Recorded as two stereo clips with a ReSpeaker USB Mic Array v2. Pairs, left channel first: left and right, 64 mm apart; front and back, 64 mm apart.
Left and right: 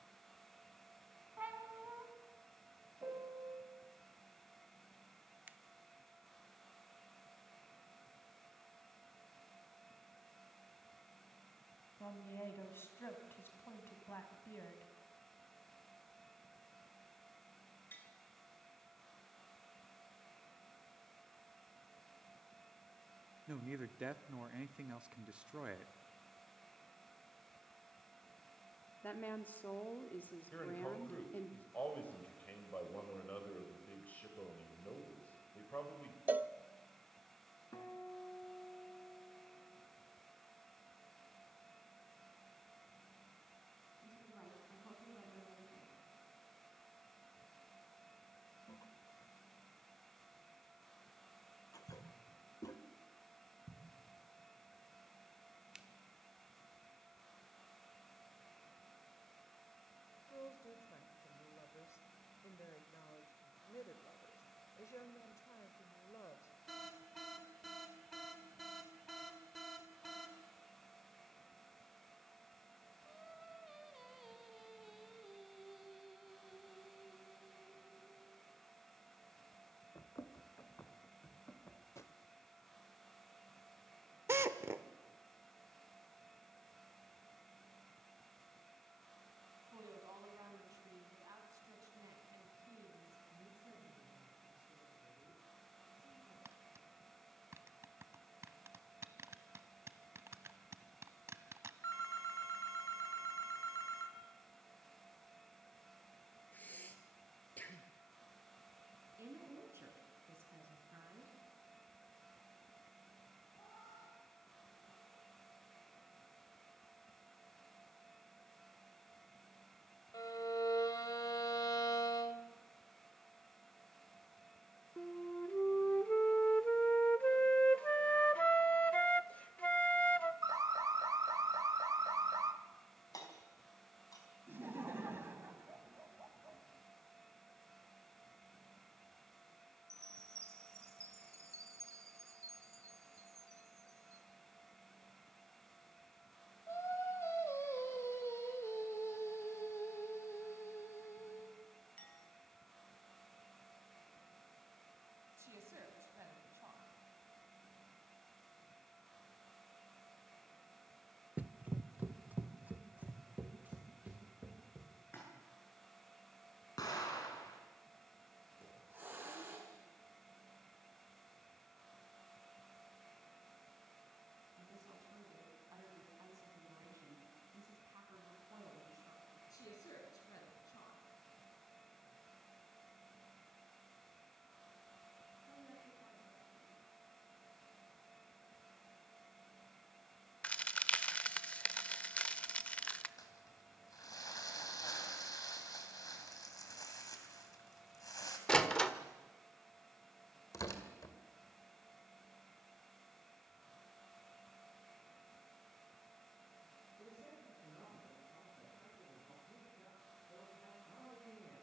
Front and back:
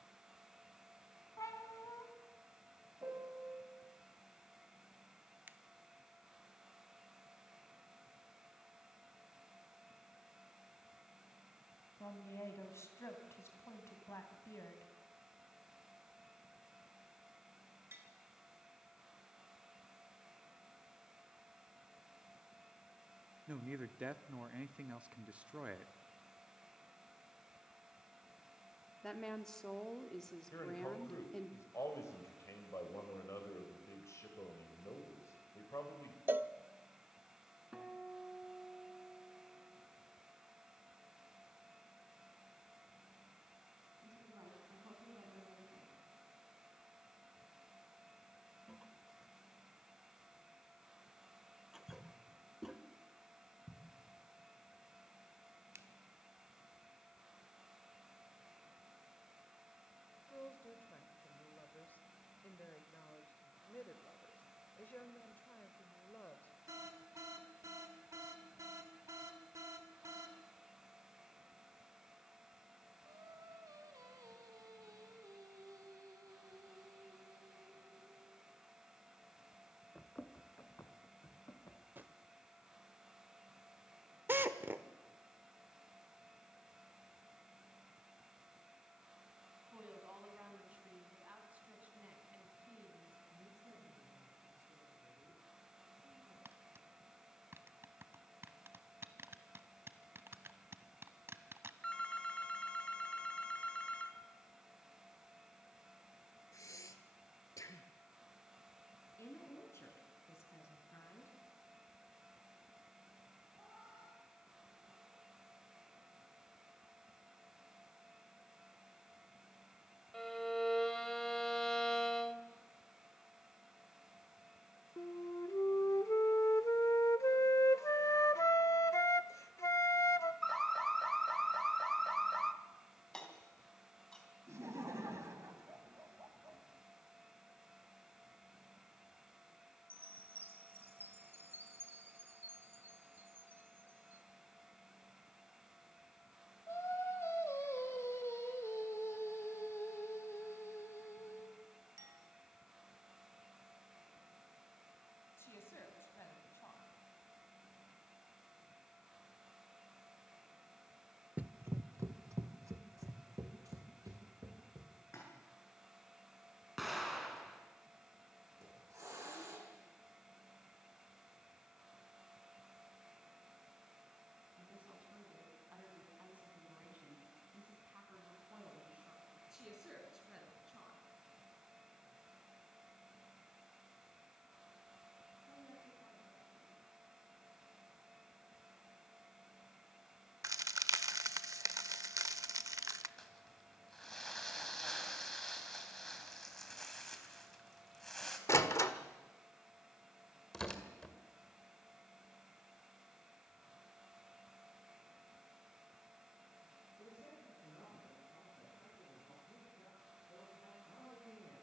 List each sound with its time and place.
1.4 s a cat meowing: 30° right, 2.5 m
3.0 s a piano: 140° right, 3 m
5.5 s a finger snap: 140° right, 0.6 m
12.0 s a woman speaking: 40° left, 3 m
17.9 s tapping: 140° left, 2.5 m
23.5 s a man speaking: 140° right, 0.7 m
29.0 s a woman speaking: 70° left, 1.3 m
30.5 s a man speaking: 25° left, 3 m
36.3 s a cowbell: 140° right, 0.6 m
37.7 s a guitar: 105° left, 3 m
44.0 s a woman speaking: 170° left, 5.5 m
48.7 s a toilet flushing: 95° left, 1.3 m
51.9 s a thud: 80° right, 4.5 m
55.8 s a finger snap: 170° right, 1.4 m
60.3 s a woman speaking: 55° left, 1.5 m
66.7 s an alarm: 175° left, 2.5 m
73.0 s singing: 175° right, 1.2 m
80.0 s running footsteps: 80° left, 1.2 m; by 81.8 s 25° left, 3 m
82.0 s a drawer: 125° left, 1.0 m
84.3 s a drill: 130° right, 1.0 m
89.7 s a woman speaking: 115° right, 4.5 m
93.3 s a woman speaking: 165° right, 10 m
96.5 s tapping: 135° right, 1.0 m
101.8 s a phone ringing: 70° left, 1.7 m
106.5 s breathing: 25° left, 1.7 m
109.2 s a woman speaking: 45° right, 5 m
113.5 s a cat meowing: 110° left, 9 m
120.1 s a violin: 80° left, 1.0 m
125.0 s a flute: 25° left, 0.6 m
130.4 s an alarm: 85° right, 1.4 m
133.1 s hammering: 75° left, 4 m
134.5 s laughter: 145° right, 3 m
139.9 s a chime: 130° right, 0.9 m
146.7 s singing: 45° left, 3 m
152.0 s a clink: 155° left, 2 m
155.4 s a woman speaking: 50° right, 3.5 m
161.4 s running footsteps: 135° right, 0.6 m; by 164.9 s 155° right, 4 m
165.1 s a splash: 35° left, 8.5 m
166.8 s an explosion: 90° left, 3.5 m
168.5 s a hiss: 150° right, 5.5 m
174.6 s a woman speaking: 115° right, 5 m
179.5 s a woman speaking: 95° left, 5.5 m
185.5 s a woman speaking: 5° right, 8 m
190.4 s a crack: 155° left, 0.7 m
193.2 s crumpling: 80° left, 3 m
198.5 s a door slam: 15° left, 1.4 m
200.5 s tearing paper: 75° left, 2.5 m
207.0 s a man speaking: 15° left, 8 m